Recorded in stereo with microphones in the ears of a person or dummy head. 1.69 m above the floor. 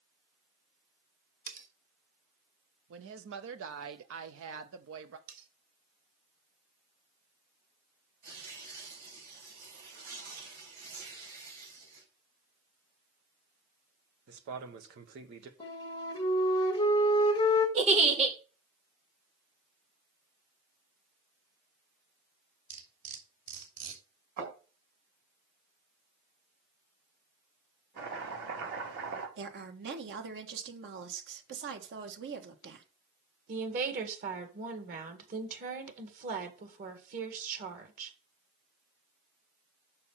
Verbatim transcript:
When his mother died, I had the boy brought... This bottom was completely different. There are many other interesting mollusks besides those we have looked at. The invaders fired one round, then turned and fled before a fierce charge.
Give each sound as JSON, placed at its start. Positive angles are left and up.
{"t": 1.5, "sound": "cutlery clinking", "side_deg": -45, "distance_m": 1.4}
{"t": 2.9, "sound": "a woman speaking", "side_deg": -80, "distance_m": 0.7}
{"t": 5.3, "sound": "cutlery clinking", "side_deg": -50, "distance_m": 2.5}
{"t": 8.2, "sound": "tearing paper", "side_deg": -60, "distance_m": 4.0}
{"t": 14.3, "sound": "a man speaking", "side_deg": -70, "distance_m": 1.3}
{"t": 15.6, "sound": "a flute", "side_deg": 30, "distance_m": 1.6}
{"t": 17.8, "sound": "a giggle", "side_deg": -35, "distance_m": 1.1}
{"t": 22.7, "sound": "cutlery clinking", "side_deg": -50, "distance_m": 2.5}
{"t": 24.4, "sound": "a thud", "side_deg": -50, "distance_m": 5.0}
{"t": 28.0, "sound": "chopping", "side_deg": -70, "distance_m": 3.0}
{"t": 29.4, "sound": "a woman speaking", "side_deg": -65, "distance_m": 1.5}
{"t": 33.5, "sound": "a woman speaking", "side_deg": -50, "distance_m": 1.9}